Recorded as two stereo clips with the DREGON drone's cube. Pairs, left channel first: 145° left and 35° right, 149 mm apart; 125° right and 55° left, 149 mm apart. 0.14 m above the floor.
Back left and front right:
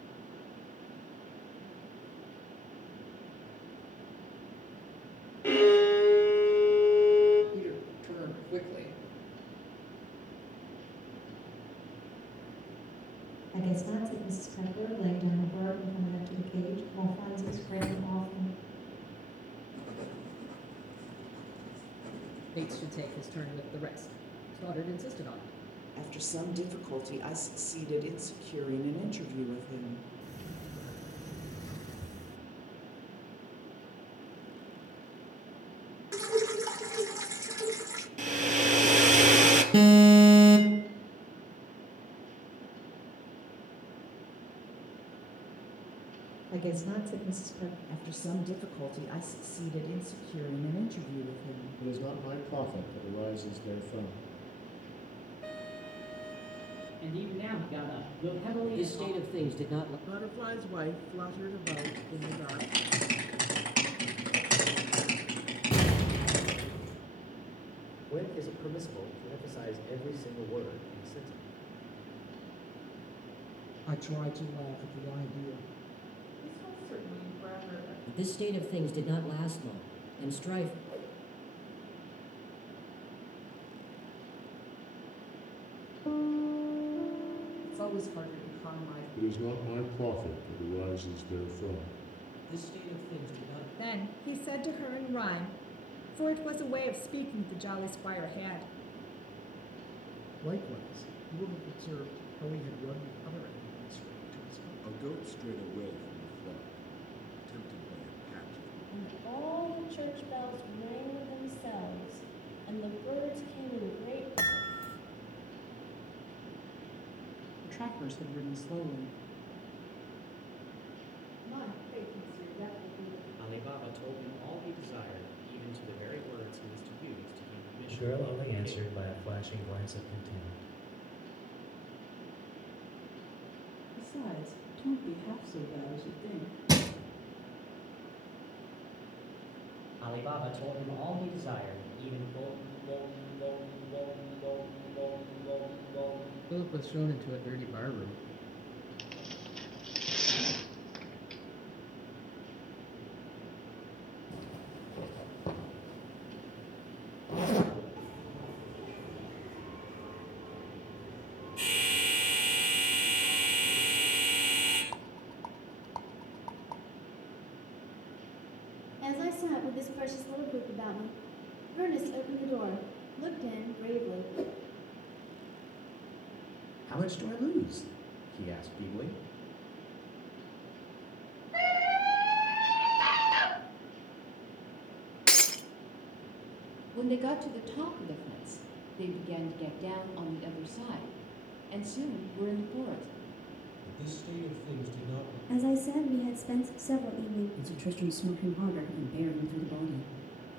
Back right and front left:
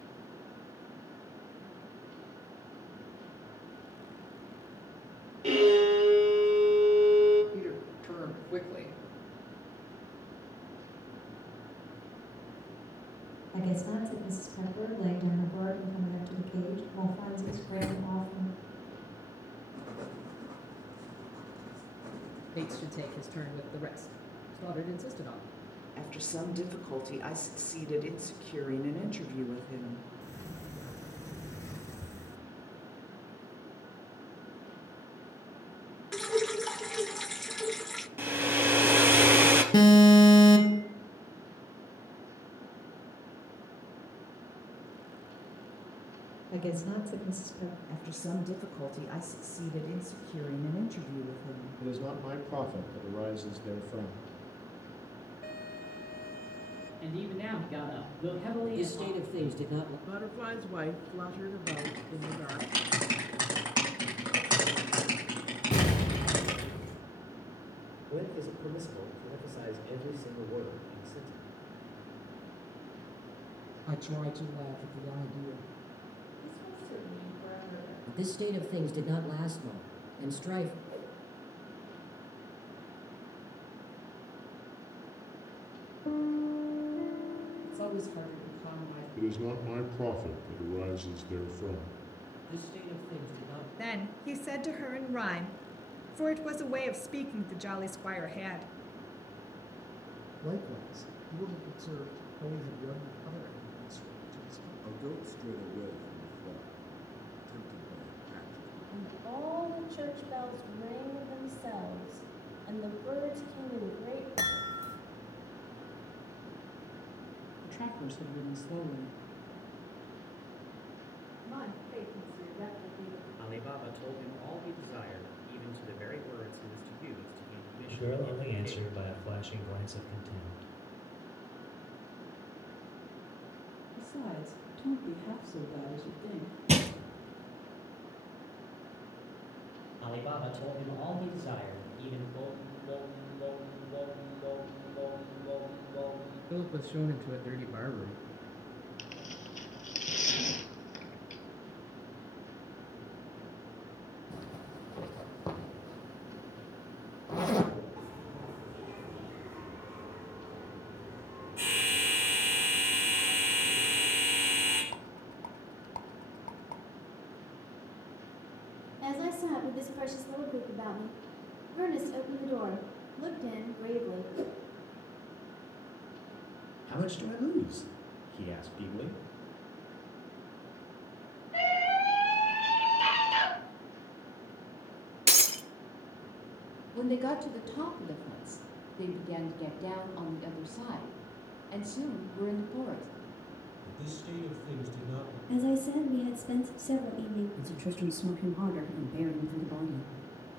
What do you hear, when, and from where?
5.4 s a violin: 75° left, 3 m
7.5 s a man speaking: 45° right, 3.5 m
13.5 s a woman speaking: 175° right, 5 m
17.5 s a drawer: 70° left, 3 m
19.7 s writing: 5° right, 3 m
22.5 s a man speaking: 170° right, 1.2 m
26.0 s a woman speaking: 45° right, 2 m
30.2 s a sliding door: 175° right, 1.1 m
36.1 s dripping: 40° right, 0.5 m
38.2 s a hair dryer: 15° right, 1.2 m
39.7 s an alarm: 75° right, 1.3 m
46.5 s a woman speaking: 85° right, 2.5 m
47.9 s a woman speaking: straight behind, 1.4 m
51.8 s a man speaking: 140° left, 3 m
55.4 s a violin: 130° right, 1.4 m
57.0 s a man speaking: 30° right, 2 m
58.6 s a man speaking: 50° left, 3.5 m
60.1 s a woman speaking: 15° right, 1.1 m
61.7 s writing: 5° right, 3 m
65.7 s an explosion: 160° right, 3 m
68.1 s a man speaking: 85° left, 3.5 m
73.9 s a woman speaking: 95° left, 1.4 m
76.4 s a woman speaking: 115° right, 6 m
78.1 s a man speaking: 110° left, 1.9 m
80.9 s a whoosh: 35° left, 4 m
86.0 s a piano: 160° right, 1.0 m
87.6 s a woman speaking: 155° right, 5.5 m
89.2 s a man speaking: 140° left, 2.5 m
92.4 s a man speaking: 155° left, 4 m
93.8 s a woman speaking: 145° left, 1.2 m
100.4 s a man speaking: 80° left, 1.4 m
104.8 s a man speaking: 60° left, 1.5 m
108.9 s a woman speaking: 120° left, 5 m
114.4 s a chime: 95° left, 2.5 m
117.6 s a woman speaking: 125° right, 2 m
121.5 s a woman speaking: 20° right, 3.5 m
123.4 s a man speaking: 55° right, 2.5 m
127.9 s a man speaking: 160° right, 3 m
134.0 s a woman speaking: 165° right, 3 m
136.7 s crushing: 25° left, 1.2 m
140.0 s a man speaking: 90° right, 6 m
142.3 s singing: 165° right, 3.5 m
146.5 s a man speaking: 115° left, 1.2 m
149.0 s tearing paper: 130° right, 1.2 m
154.3 s a zipper: 175° left, 2 m
158.0 s a bell: 15° right, 5 m
164.9 s a rattle: 150° right, 0.9 m
169.0 s a woman speaking: straight ahead, 4.5 m
174.3 s a whoosh: 65° left, 3 m
176.9 s a man speaking: 155° right, 2.5 m
181.5 s a scream: 95° right, 3.5 m
185.3 s breaking glass: 65° left, 1.0 m
186.9 s a woman speaking: 65° right, 3 m
193.8 s a man speaking: 15° left, 5.5 m
195.5 s a woman speaking: 145° right, 2.5 m
197.6 s a woman speaking: 15° right, 3 m